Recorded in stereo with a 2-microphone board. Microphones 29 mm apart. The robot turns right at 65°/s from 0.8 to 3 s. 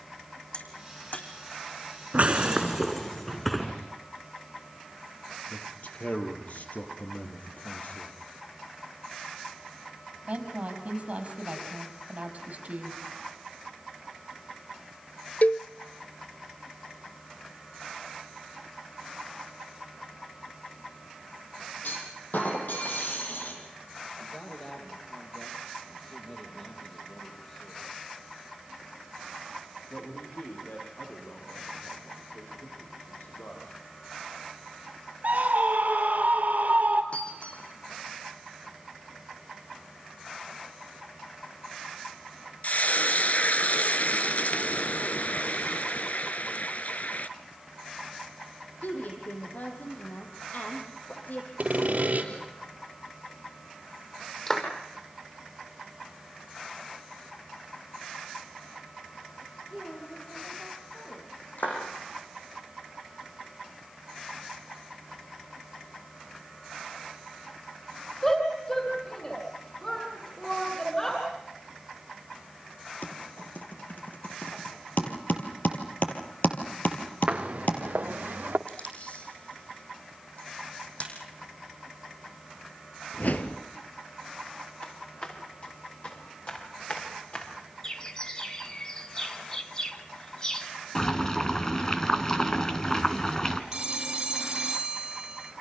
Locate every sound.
0.5 s a crack: 35° left (ahead or behind), 3.5 m; by 1.3 s 65° left (ahead or behind), 3.5 m
2.1 s breaking glass: 50° right (ahead or behind), 4.5 m; by 3.8 s 5° left (ahead or behind), 4.5 m
5.5 s a man speaking: 55° left (ahead or behind), 5 m
10.3 s a woman speaking: 50° right (ahead or behind), 6 m
15.4 s a cowbell: 70° left (ahead or behind), 0.5 m
21.8 s a clunk: 75° left (ahead or behind), 6.5 m
24.2 s a man speaking: 35° left (ahead or behind), 6.5 m
29.9 s a man speaking: 75° left (ahead or behind), 8 m
35.2 s a scream: 65° right (ahead or behind), 2.5 m
37.1 s breaking glass: 45° left (ahead or behind), 4 m
42.6 s frying: 60° left (ahead or behind), 1.4 m
48.8 s a woman speaking: 75° left (ahead or behind), 6 m
51.6 s sawing: 55° right (ahead or behind), 3.5 m
54.5 s a clap: 20° left (ahead or behind), 6.5 m
59.7 s a woman speaking: 20° left (ahead or behind), 6.5 m
61.6 s a clap: 70° left (ahead or behind), 9 m
68.2 s a shout: 20° left (ahead or behind), 7.5 m
73.0 s typing on a keyboard: 60° left (ahead or behind), 3.5 m
77.3 s footsteps: 40° right (ahead or behind), 1.9 m; by 78.6 s 90° right, 2 m
78.7 s tape being pulled: 45° left (ahead or behind), 5.5 m
83.1 s a whoosh: 65° left (ahead or behind), 2.5 m
84.8 s footsteps: 40° left (ahead or behind), 6 m; by 87.5 s 45° left (ahead or behind), 8 m
87.8 s a bird: 25° left (ahead or behind), 1.6 m
91.0 s boiling: 20° left (ahead or behind), 2 m
93.7 s a phone ringing: 25° right (ahead or behind), 3.5 m